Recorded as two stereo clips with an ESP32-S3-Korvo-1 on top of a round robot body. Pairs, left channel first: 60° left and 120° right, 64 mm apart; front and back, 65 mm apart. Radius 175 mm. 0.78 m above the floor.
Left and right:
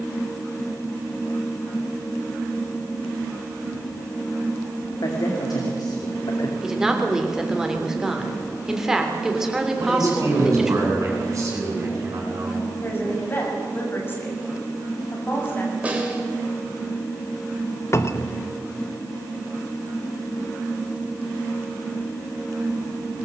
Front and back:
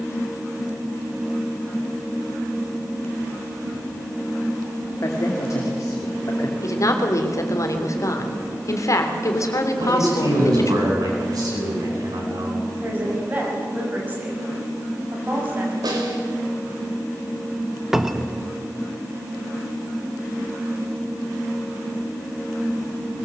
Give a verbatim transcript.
He did not believe that the money was gone. In fact, it was hardly possible that it should. There's a bet, livery suit. A false bet.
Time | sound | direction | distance
5.0 | a man speaking | 45° left | 2.5 m
6.6 | a woman speaking | 40° right | 3 m
9.8 | a man speaking | 165° right | 9.5 m
12.8 | a woman speaking | 115° left | 7 m
15.8 | a snare drum | 170° left | 4.5 m
17.9 | a cupboard door | 95° left | 1.4 m